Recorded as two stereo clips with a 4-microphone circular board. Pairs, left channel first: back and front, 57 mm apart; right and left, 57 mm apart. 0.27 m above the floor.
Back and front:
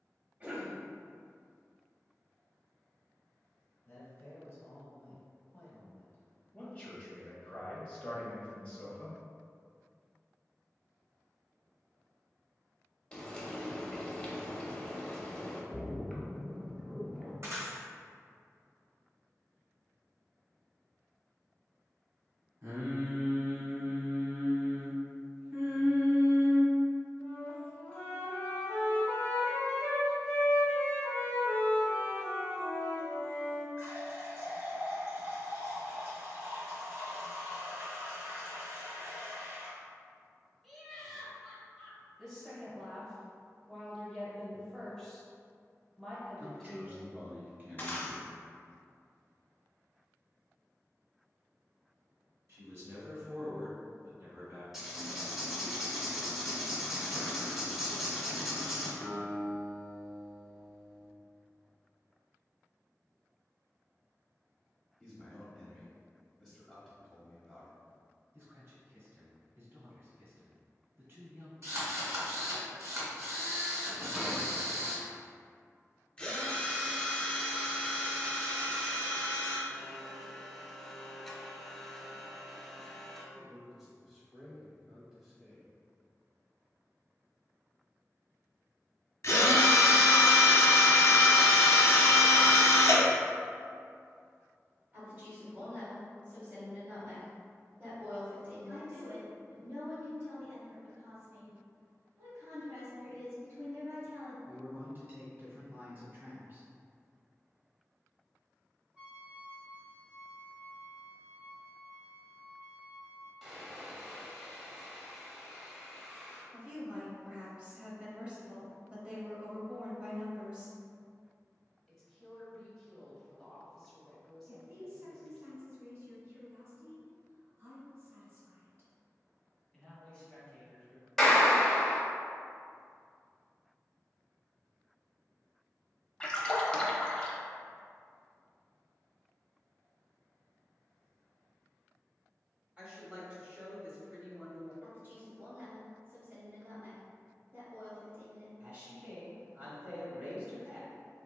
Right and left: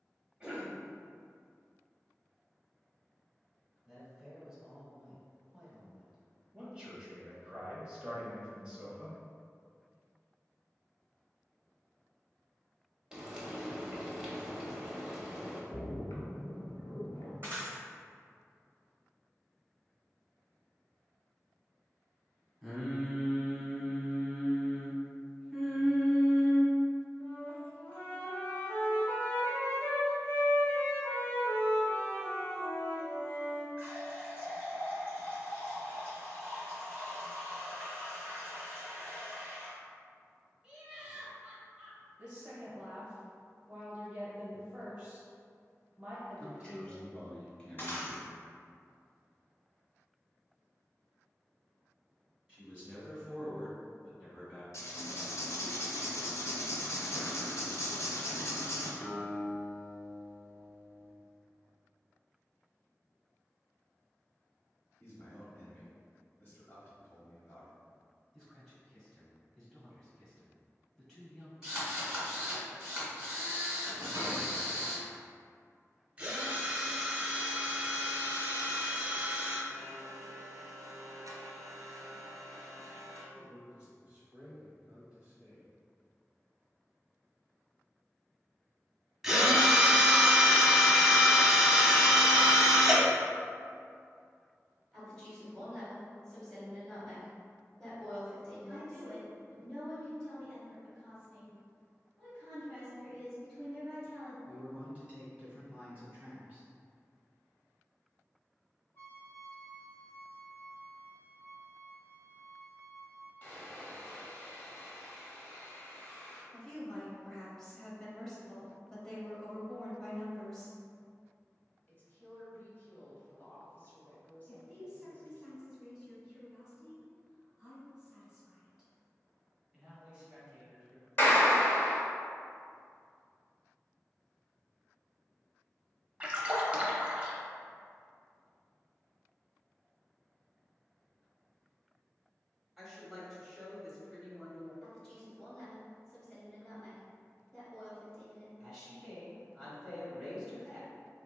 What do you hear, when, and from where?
0.4 s a cough: 35° left, 1.0 m
3.9 s a man speaking: 165° left, 1.4 m
6.5 s a man speaking: 140° left, 1.0 m
13.1 s frying: 140° left, 0.8 m
15.7 s a splash: 90° right, 0.8 m
17.4 s breaking glass: 35° left, 1.4 m
22.6 s singing: 5° left, 1.6 m
27.2 s a flute: 130° right, 1.3 m
33.8 s a running tap: 30° left, 1.9 m
40.6 s laughter: 95° left, 0.9 m
42.2 s a woman speaking: 95° left, 1.1 m
46.4 s a man speaking: 25° right, 1.2 m
47.8 s breaking glass: 125° right, 1.1 m
52.5 s a man speaking: 25° left, 1.9 m
54.7 s writing: 85° right, 0.9 m
59.0 s a guitar: 115° right, 1.1 m
65.0 s a man speaking: 100° right, 1.2 m
68.3 s a man speaking: 5° left, 1.7 m
71.6 s a drill: 20° left, 1.9 m
74.0 s a rattle: 75° left, 0.8 m
76.2 s a drill: 125° left, 0.7 m
79.7 s a blender: 95° left, 0.7 m
83.3 s a man speaking: 80° left, 1.4 m
89.2 s a drill: 170° left, 0.6 m
94.9 s a woman speaking: 15° right, 1.5 m
98.7 s a woman speaking: 10° right, 1.5 m
104.5 s a man speaking: 35° left, 1.8 m
109.0 s a trumpet: 55° right, 1.1 m
113.4 s sawing: 85° right, 1.3 m
116.5 s a woman speaking: 20° right, 0.9 m
121.9 s a woman speaking: 100° right, 1.2 m
124.5 s a woman speaking: 15° left, 1.9 m
129.7 s a man speaking: 140° left, 1.5 m
131.2 s a clap: 100° right, 1.1 m
136.2 s a splash: 125° left, 0.6 m
142.8 s a woman speaking: 10° left, 1.3 m
144.8 s a woman speaking: 10° right, 1.3 m
148.6 s a man speaking: 10° left, 1.3 m